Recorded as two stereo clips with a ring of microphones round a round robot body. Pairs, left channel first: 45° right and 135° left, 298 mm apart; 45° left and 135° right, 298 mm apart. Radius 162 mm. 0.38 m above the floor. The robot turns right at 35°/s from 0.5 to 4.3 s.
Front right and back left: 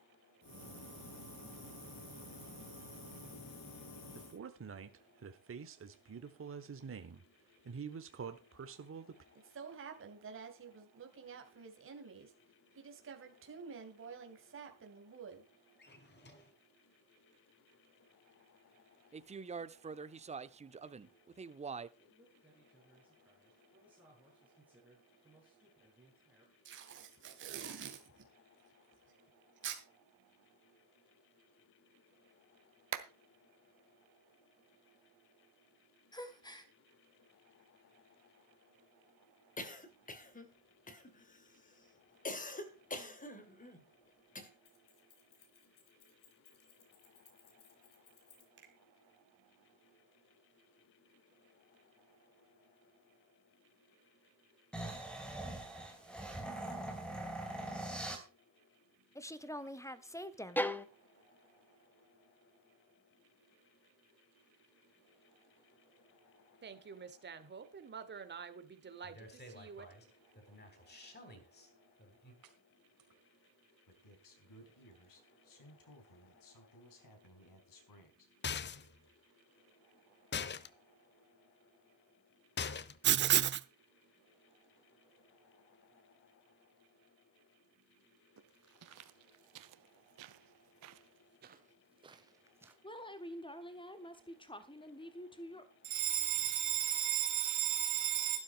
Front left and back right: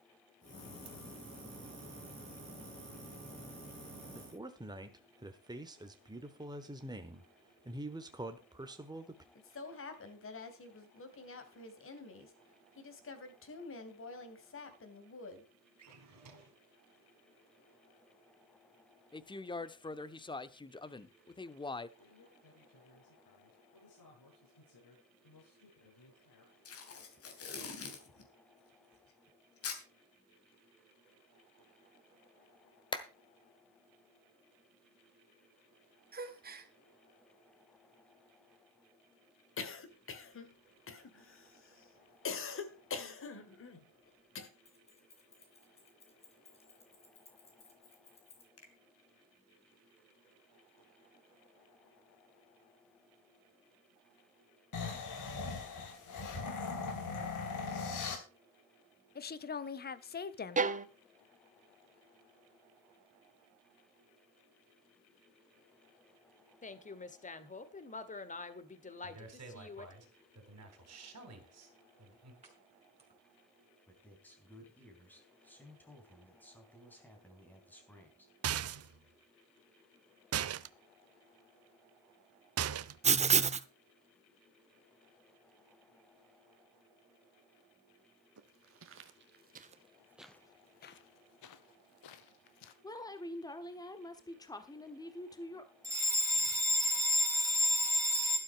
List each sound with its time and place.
4.2 s a man speaking: 150° left, 1.1 m; by 9.2 s 155° left, 1.1 m
9.3 s a woman speaking: 90° left, 3 m
15.8 s a drawer: 100° right, 2.5 m
19.1 s a man speaking: 100° left, 0.8 m
22.0 s a man speaking: 50° left, 7.5 m
26.6 s tape being pulled: 85° left, 3 m
32.9 s a clap: 120° left, 1.4 m
36.1 s a gasp: 110° right, 1.7 m
39.6 s a cough: 10° left, 2.5 m
44.6 s keys jangling: 25° right, 3.5 m
48.6 s a finger snap: 85° left, 3.5 m
54.7 s snoring: 40° left, 3 m
59.1 s a woman speaking: 25° left, 0.9 m
60.6 s a violin: 120° right, 0.9 m
66.6 s a woman speaking: 100° left, 1.8 m
69.0 s a man speaking: 100° right, 4 m
72.4 s chopping: 155° left, 4.5 m
73.9 s a man speaking: 40° right, 4 m
78.4 s a rattle: 100° right, 0.7 m
83.0 s writing: 170° left, 0.7 m
88.4 s footsteps: straight behind, 1.3 m; by 92.7 s 50° left, 1.3 m
92.8 s a woman speaking: 10° right, 1.3 m
95.8 s a fire alarm: 145° left, 4 m